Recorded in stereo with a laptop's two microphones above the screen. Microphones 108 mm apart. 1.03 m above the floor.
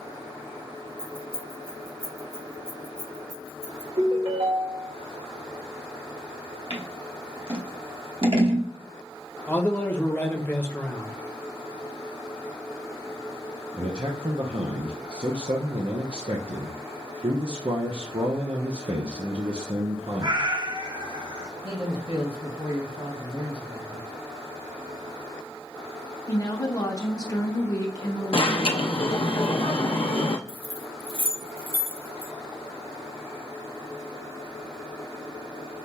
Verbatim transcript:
All the letters were read and passed around. An attack from behind, so sudden and unexpected, threw the squire sprawling on his face into the slim pond. He in the fields before your father learned about it. He now had lodgings during the week in the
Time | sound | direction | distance
1.0 | keys jangling | 50° right (ahead or behind) | 1.0 m
4.0 | a ringtone | 60° right (ahead or behind) | 1.0 m
6.7 | scissors | 55° right (ahead or behind) | 0.9 m
9.5 | a man speaking | 15° left (ahead or behind) | 0.8 m
13.7 | a man speaking | 55° right (ahead or behind) | 0.7 m
20.2 | a cat meowing | 55° right (ahead or behind) | 1.8 m
21.6 | a man speaking | 55° right (ahead or behind) | 1.6 m
26.3 | a woman speaking | 35° left (ahead or behind) | 0.9 m
28.3 | an alarm | 60° left (ahead or behind) | 0.7 m
30.5 | keys jangling | 60° right (ahead or behind) | 1.2 m